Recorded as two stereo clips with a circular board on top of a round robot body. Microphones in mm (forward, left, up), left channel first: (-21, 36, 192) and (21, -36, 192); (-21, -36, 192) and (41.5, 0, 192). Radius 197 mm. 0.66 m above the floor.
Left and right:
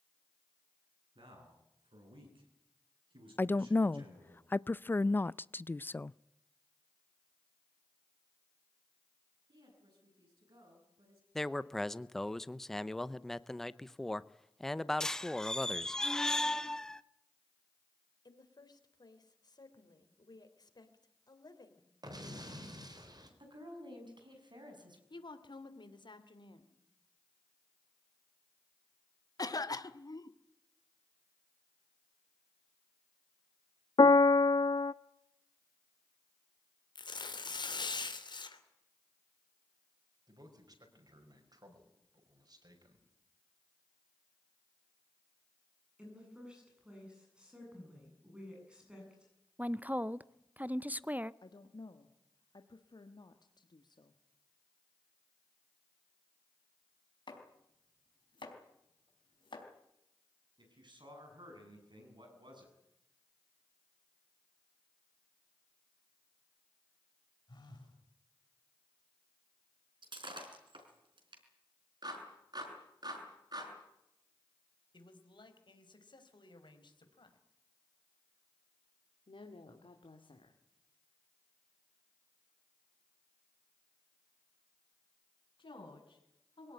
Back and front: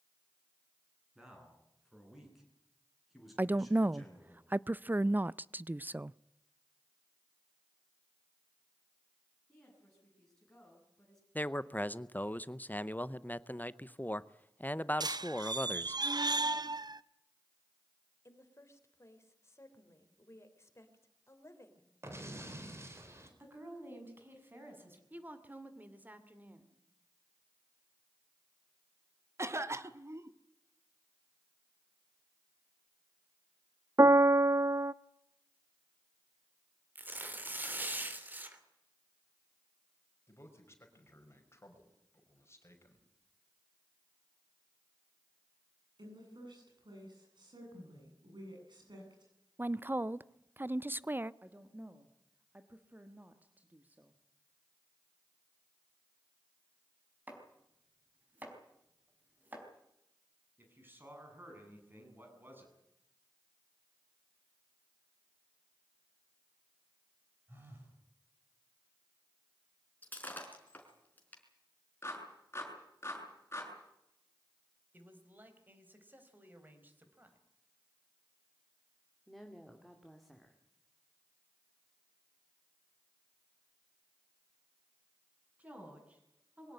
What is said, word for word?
I don't know. I prefer not to do so. There were present those whom Samuel had met the night before, and about a score of others. In the first place, certainly, we expect a living. A girl named Kate Ferris has... He walked home with me this afternoon. They both expected her to make trouble, but were mistaken. In the first place, certainly, we expect... When cold, cut into square. I don't know. I prefer not to do so. If you saw or heard anything, what was it? It was like a successfully arranged surprise. No, no, God bless her. George, I want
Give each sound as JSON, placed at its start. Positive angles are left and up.
{"t": 1.1, "sound": "a man speaking", "azimuth_deg": -50, "distance_m": 9.0}
{"t": 3.4, "sound": "a woman speaking", "azimuth_deg": 75, "distance_m": 0.5}
{"t": 9.5, "sound": "a woman speaking", "azimuth_deg": -70, "distance_m": 8.5}
{"t": 11.3, "sound": "a man speaking", "azimuth_deg": -160, "distance_m": 1.0}
{"t": 15.0, "sound": "a squeak", "azimuth_deg": 40, "distance_m": 0.8}
{"t": 18.2, "sound": "a woman speaking", "azimuth_deg": 155, "distance_m": 3.5}
{"t": 22.0, "sound": "an explosion", "azimuth_deg": -25, "distance_m": 4.0}
{"t": 23.4, "sound": "a woman speaking", "azimuth_deg": -30, "distance_m": 6.5}
{"t": 25.1, "sound": "a woman speaking", "azimuth_deg": 95, "distance_m": 2.5}
{"t": 29.4, "sound": "a cough", "azimuth_deg": 80, "distance_m": 1.5}
{"t": 34.0, "sound": "a piano", "azimuth_deg": 80, "distance_m": 0.6}
{"t": 37.0, "sound": "tearing paper", "azimuth_deg": 95, "distance_m": 3.0}
{"t": 40.3, "sound": "a man speaking", "azimuth_deg": -95, "distance_m": 5.5}
{"t": 46.0, "sound": "a woman speaking", "azimuth_deg": 20, "distance_m": 8.5}
{"t": 49.6, "sound": "a woman speaking", "azimuth_deg": -5, "distance_m": 0.8}
{"t": 51.4, "sound": "a woman speaking", "azimuth_deg": 95, "distance_m": 1.6}
{"t": 57.3, "sound": "chopping", "azimuth_deg": 95, "distance_m": 4.5}
{"t": 60.6, "sound": "a man speaking", "azimuth_deg": -35, "distance_m": 8.0}
{"t": 67.5, "sound": "a phone buzzing", "azimuth_deg": 90, "distance_m": 7.0}
{"t": 70.0, "sound": "breaking glass", "azimuth_deg": -85, "distance_m": 4.5}
{"t": 72.0, "sound": "a clap", "azimuth_deg": -95, "distance_m": 7.0}
{"t": 74.9, "sound": "a man speaking", "azimuth_deg": 95, "distance_m": 4.0}
{"t": 79.3, "sound": "a woman speaking", "azimuth_deg": 120, "distance_m": 2.5}
{"t": 85.6, "sound": "a woman speaking", "azimuth_deg": 100, "distance_m": 6.0}